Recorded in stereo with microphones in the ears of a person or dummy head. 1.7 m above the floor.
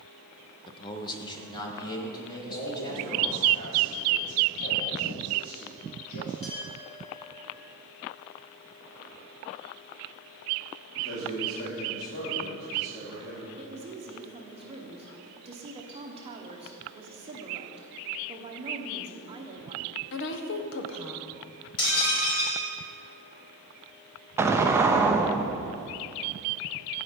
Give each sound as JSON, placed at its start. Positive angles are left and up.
{"t": 0.7, "sound": "a man speaking", "side_deg": 35, "distance_m": 0.6}
{"t": 2.5, "sound": "a man speaking", "side_deg": 35, "distance_m": 1.6}
{"t": 6.4, "sound": "a clink", "side_deg": 75, "distance_m": 3.0}
{"t": 10.9, "sound": "a man speaking", "side_deg": 45, "distance_m": 2.5}
{"t": 13.6, "sound": "a woman speaking", "side_deg": -30, "distance_m": 1.1}
{"t": 20.1, "sound": "a woman speaking", "side_deg": 70, "distance_m": 1.1}
{"t": 21.8, "sound": "dishes clattering", "side_deg": 65, "distance_m": 3.0}
{"t": 24.4, "sound": "an explosion", "side_deg": -15, "distance_m": 0.6}